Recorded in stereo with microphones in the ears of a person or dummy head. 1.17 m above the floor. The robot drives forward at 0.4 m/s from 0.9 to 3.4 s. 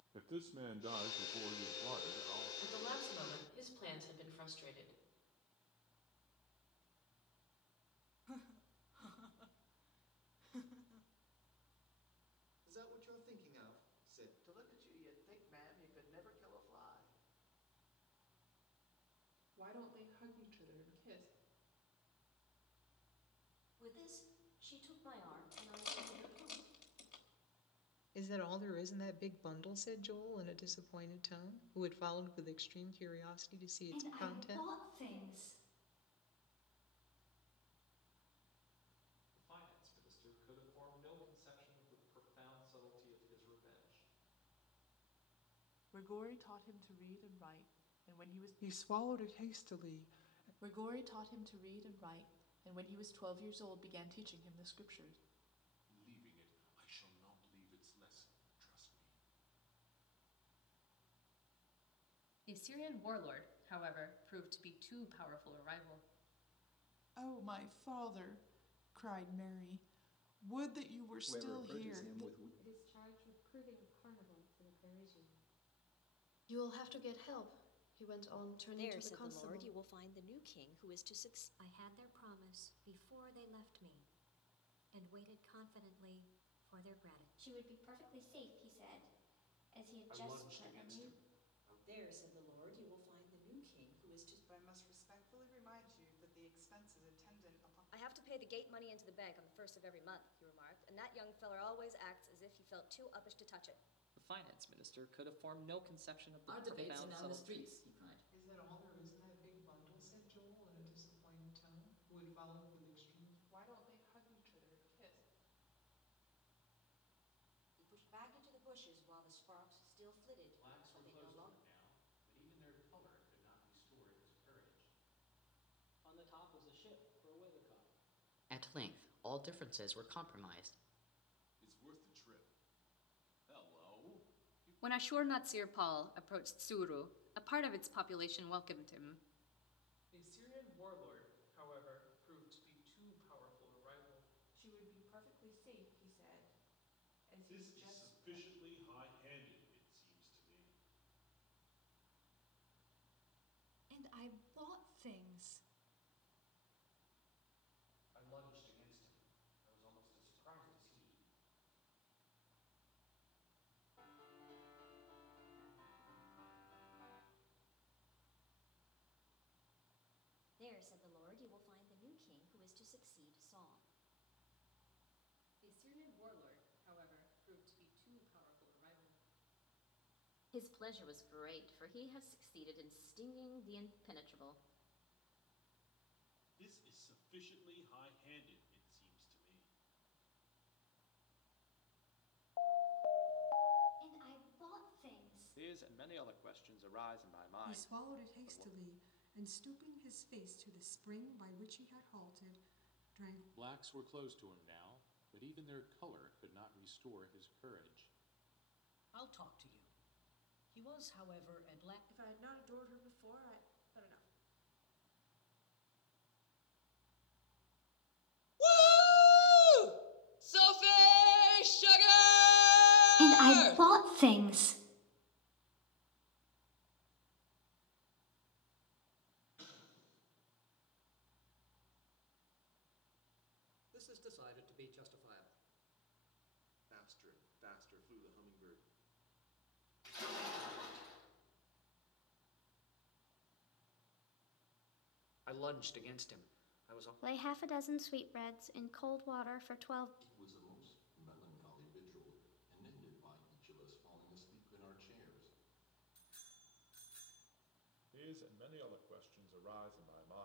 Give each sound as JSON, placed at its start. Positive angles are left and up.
{"t": 0.1, "sound": "a man speaking", "side_deg": -35, "distance_m": 0.6}
{"t": 2.6, "sound": "a woman speaking", "side_deg": 60, "distance_m": 5.5}
{"t": 8.3, "sound": "laughter", "side_deg": -10, "distance_m": 1.5}
{"t": 12.7, "sound": "a man speaking", "side_deg": -55, "distance_m": 2.0}
{"t": 14.4, "sound": "a man speaking", "side_deg": 5, "distance_m": 4.0}
{"t": 19.6, "sound": "a woman speaking", "side_deg": -50, "distance_m": 2.0}
{"t": 23.8, "sound": "a woman speaking", "side_deg": 10, "distance_m": 8.0}
{"t": 25.5, "sound": "a rattle", "side_deg": 50, "distance_m": 1.5}
{"t": 28.1, "sound": "a woman speaking", "side_deg": 50, "distance_m": 0.8}
{"t": 33.9, "sound": "a woman speaking", "side_deg": 50, "distance_m": 5.5}
{"t": 39.3, "sound": "a man speaking", "side_deg": 25, "distance_m": 6.5}
{"t": 45.9, "sound": "a woman speaking", "side_deg": 20, "distance_m": 0.7}
{"t": 48.6, "sound": "a woman speaking", "side_deg": 55, "distance_m": 0.6}
{"t": 50.6, "sound": "a woman speaking", "side_deg": -25, "distance_m": 1.0}
{"t": 55.9, "sound": "a man speaking", "side_deg": -10, "distance_m": 4.0}
{"t": 62.5, "sound": "a woman speaking", "side_deg": 45, "distance_m": 1.2}
{"t": 67.2, "sound": "a woman speaking", "side_deg": 0, "distance_m": 0.7}
{"t": 71.3, "sound": "a man speaking", "side_deg": 5, "distance_m": 1.6}
{"t": 72.6, "sound": "a woman speaking", "side_deg": 55, "distance_m": 1.8}
{"t": 76.5, "sound": "a woman speaking", "side_deg": 75, "distance_m": 1.7}
{"t": 78.8, "sound": "a woman speaking", "side_deg": 55, "distance_m": 0.6}
{"t": 81.6, "sound": "a woman speaking", "side_deg": -75, "distance_m": 1.1}
{"t": 87.4, "sound": "a woman speaking", "side_deg": -10, "distance_m": 5.5}
{"t": 90.1, "sound": "a man speaking", "side_deg": -30, "distance_m": 4.5}
{"t": 91.9, "sound": "a woman speaking", "side_deg": -40, "distance_m": 3.5}
{"t": 94.5, "sound": "a woman speaking", "side_deg": 5, "distance_m": 4.5}
{"t": 97.9, "sound": "a woman speaking", "side_deg": 60, "distance_m": 0.8}
{"t": 104.2, "sound": "a man speaking", "side_deg": -55, "distance_m": 0.6}
{"t": 106.5, "sound": "a man speaking", "side_deg": -75, "distance_m": 3.0}
{"t": 108.3, "sound": "a woman speaking", "side_deg": 50, "distance_m": 7.5}
{"t": 113.5, "sound": "a woman speaking", "side_deg": 15, "distance_m": 6.5}
{"t": 117.8, "sound": "a woman speaking", "side_deg": -20, "distance_m": 4.0}
{"t": 120.6, "sound": "a man speaking", "side_deg": 60, "distance_m": 6.0}
{"t": 126.0, "sound": "a man speaking", "side_deg": 25, "distance_m": 4.0}
{"t": 128.5, "sound": "a man speaking", "side_deg": -5, "distance_m": 0.5}
{"t": 131.6, "sound": "a man speaking", "side_deg": 0, "distance_m": 1.8}
{"t": 134.8, "sound": "a woman speaking", "side_deg": 75, "distance_m": 0.6}
{"t": 140.1, "sound": "a woman speaking", "side_deg": 35, "distance_m": 4.5}
{"t": 144.6, "sound": "a woman speaking", "side_deg": 20, "distance_m": 3.0}
{"t": 147.5, "sound": "a man speaking", "side_deg": -5, "distance_m": 4.5}
{"t": 153.9, "sound": "a woman speaking", "side_deg": -80, "distance_m": 0.7}
{"t": 158.1, "sound": "a man speaking", "side_deg": 50, "distance_m": 7.5}
{"t": 164.0, "sound": "a piano", "side_deg": 20, "distance_m": 6.5}
{"t": 170.6, "sound": "a woman speaking", "side_deg": -5, "distance_m": 1.7}
{"t": 175.6, "sound": "a woman speaking", "side_deg": -45, "distance_m": 2.0}
{"t": 180.5, "sound": "a woman speaking", "side_deg": 30, "distance_m": 1.4}
{"t": 186.6, "sound": "a man speaking", "side_deg": 45, "distance_m": 2.0}
{"t": 192.6, "sound": "an alarm", "side_deg": 45, "distance_m": 0.7}
{"t": 194.0, "sound": "a woman speaking", "side_deg": 30, "distance_m": 6.5}
{"t": 195.6, "sound": "a man speaking", "side_deg": 60, "distance_m": 0.8}
{"t": 197.7, "sound": "a woman speaking", "side_deg": -65, "distance_m": 1.1}
{"t": 203.5, "sound": "a man speaking", "side_deg": -20, "distance_m": 0.6}
{"t": 209.1, "sound": "a man speaking", "side_deg": 65, "distance_m": 1.2}
{"t": 212.1, "sound": "a woman speaking", "side_deg": -70, "distance_m": 1.7}
{"t": 218.6, "sound": "a shout", "side_deg": 60, "distance_m": 1.0}
{"t": 223.2, "sound": "a woman speaking", "side_deg": -15, "distance_m": 1.5}
{"t": 229.6, "sound": "an explosion", "side_deg": 15, "distance_m": 9.5}
{"t": 233.9, "sound": "a man speaking", "side_deg": -60, "distance_m": 1.0}
{"t": 236.9, "sound": "a man speaking", "side_deg": -45, "distance_m": 1.2}
{"t": 240.0, "sound": "a splash", "side_deg": 25, "distance_m": 9.0}
{"t": 245.5, "sound": "a man speaking", "side_deg": 70, "distance_m": 1.0}
{"t": 247.2, "sound": "a woman speaking", "side_deg": 85, "distance_m": 0.6}
{"t": 250.2, "sound": "a man speaking", "side_deg": 60, "distance_m": 5.0}
{"t": 256.1, "sound": "a bicycle bell", "side_deg": 50, "distance_m": 8.0}
{"t": 258.1, "sound": "a man speaking", "side_deg": -60, "distance_m": 0.6}